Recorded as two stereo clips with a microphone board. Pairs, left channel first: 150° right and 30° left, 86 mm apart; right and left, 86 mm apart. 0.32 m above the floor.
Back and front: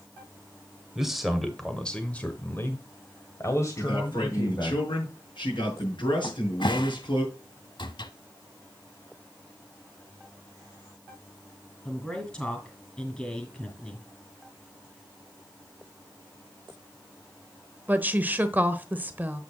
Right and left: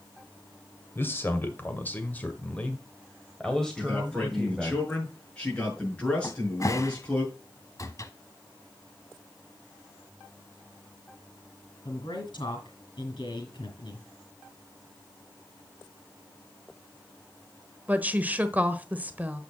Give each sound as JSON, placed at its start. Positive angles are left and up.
{"t": 0.9, "sound": "a man speaking", "azimuth_deg": -50, "distance_m": 1.6}
{"t": 3.8, "sound": "a man speaking", "azimuth_deg": -165, "distance_m": 5.5}
{"t": 6.2, "sound": "a cupboard door", "azimuth_deg": -140, "distance_m": 0.8}
{"t": 11.8, "sound": "a woman speaking", "azimuth_deg": -75, "distance_m": 3.5}
{"t": 17.9, "sound": "a woman speaking", "azimuth_deg": 55, "distance_m": 1.0}